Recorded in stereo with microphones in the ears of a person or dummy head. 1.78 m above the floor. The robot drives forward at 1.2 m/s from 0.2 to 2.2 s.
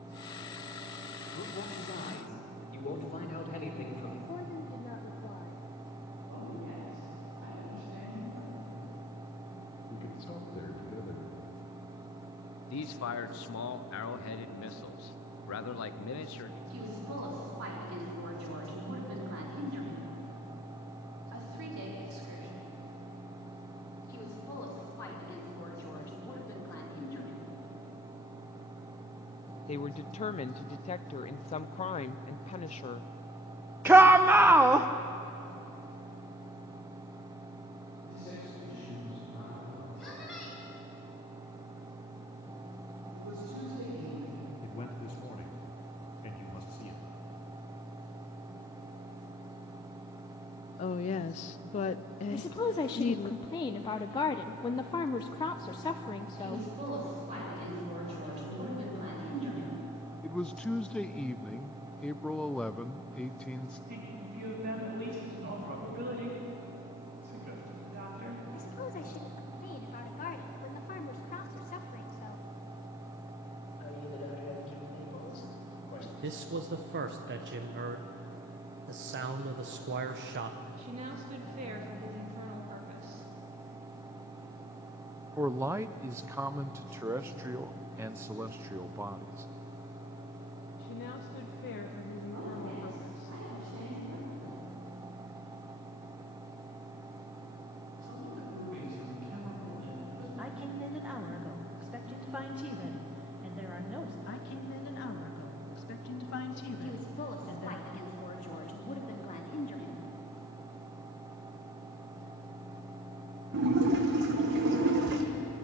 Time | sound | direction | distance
1.3 | a man speaking | 45° left (ahead or behind) | 2 m
4.3 | a woman speaking | 30° left (ahead or behind) | 1.4 m
6.3 | a woman speaking | 60° right (ahead or behind) | 7.5 m
9.9 | a man speaking | 20° left (ahead or behind) | 1.8 m
12.7 | a man speaking | 70° left (ahead or behind) | 1.1 m
16.7 | a woman speaking | 65° right (ahead or behind) | 5 m
21.3 | a woman speaking | 80° right | 4.5 m
24.1 | a woman speaking | 15° left (ahead or behind) | 4.5 m
29.7 | a woman speaking | 35° left (ahead or behind) | 0.6 m
33.9 | a shout | 10° right (ahead or behind) | 0.9 m
38.0 | a man speaking | 10° left (ahead or behind) | 7 m
40.0 | a woman speaking | centre (ahead or behind) | 10 m
43.1 | a man speaking | 70° right (ahead or behind) | 7.5 m
44.6 | a man speaking | 25° left (ahead or behind) | 1.4 m
50.8 | a woman speaking | 35° left (ahead or behind) | 0.6 m
52.3 | a woman speaking | 20° left (ahead or behind) | 0.7 m
56.4 | a woman speaking | 30° right (ahead or behind) | 9.5 m
60.2 | a man speaking | 5° left (ahead or behind) | 0.5 m
63.9 | a woman speaking | 50° right (ahead or behind) | 4 m
68.5 | a woman speaking | 40° left (ahead or behind) | 2.0 m
73.8 | a man speaking | 30° left (ahead or behind) | 6.5 m
76.2 | a man speaking | 60° right (ahead or behind) | 1.1 m
80.8 | a woman speaking | 35° right (ahead or behind) | 3 m
85.4 | a man speaking | 15° right (ahead or behind) | 0.6 m
90.8 | a woman speaking | 50° left (ahead or behind) | 1.1 m
92.3 | a woman speaking | 70° right (ahead or behind) | 6 m
98.0 | a man speaking | 50° right (ahead or behind) | 8.5 m
100.4 | a woman speaking | 5° right (ahead or behind) | 2 m
104.3 | a woman speaking | 60° left (ahead or behind) | 2.5 m
106.8 | a woman speaking | 30° left (ahead or behind) | 3 m
113.5 | a splash | 60° right (ahead or behind) | 1.8 m